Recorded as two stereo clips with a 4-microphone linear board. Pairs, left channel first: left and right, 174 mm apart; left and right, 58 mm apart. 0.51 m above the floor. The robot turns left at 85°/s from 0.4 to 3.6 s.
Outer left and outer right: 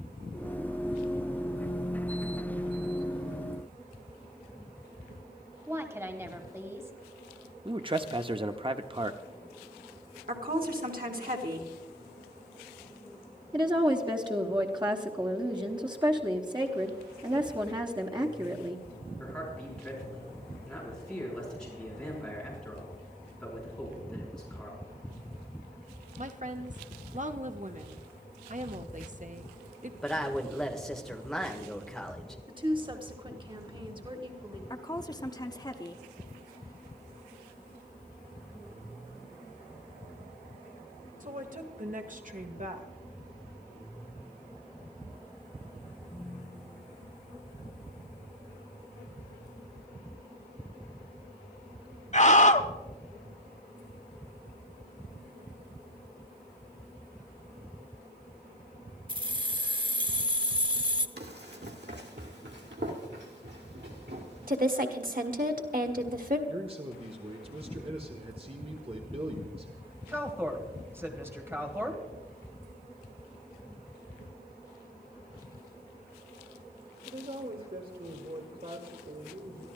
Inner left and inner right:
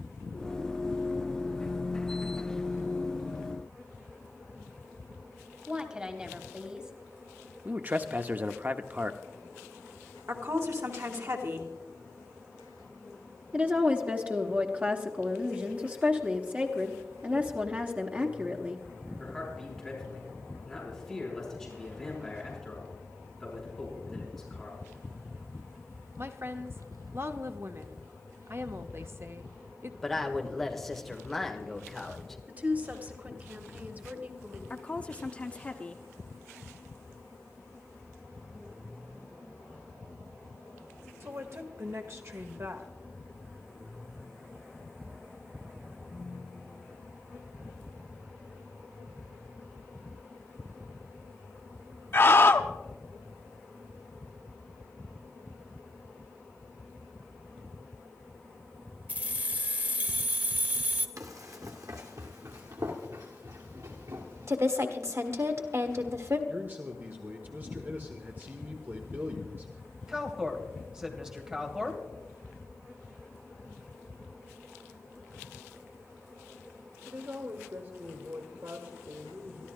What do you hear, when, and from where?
5.7 s a woman speaking: 15° right (ahead or behind), 1.4 m
7.7 s a man speaking: 30° right (ahead or behind), 0.7 m
10.3 s a woman speaking: 55° right (ahead or behind), 2 m
13.5 s a woman speaking: 25° right (ahead or behind), 1.2 m
19.2 s a man speaking: 5° left (ahead or behind), 5.5 m
26.2 s a woman speaking: 45° right (ahead or behind), 1.0 m
30.0 s a woman speaking: centre (ahead or behind), 1.6 m
32.5 s a woman speaking: 30° right (ahead or behind), 1.5 m
34.7 s a woman speaking: 20° left (ahead or behind), 1.0 m
41.2 s a woman speaking: 50° right (ahead or behind), 1.6 m
45.9 s a ringtone: 10° left (ahead or behind), 5.5 m
52.1 s a scream: 40° left (ahead or behind), 0.9 m
59.1 s keys jangling: 30° right (ahead or behind), 0.9 m
61.2 s running footsteps: 70° right (ahead or behind), 1.6 m; by 64.5 s 80° right, 3.5 m
64.5 s a woman speaking: 55° right (ahead or behind), 1.5 m
66.5 s a man speaking: 35° right (ahead or behind), 1.2 m
70.1 s a woman speaking: 15° right (ahead or behind), 2.5 m
77.0 s a woman speaking: 60° right (ahead or behind), 1.6 m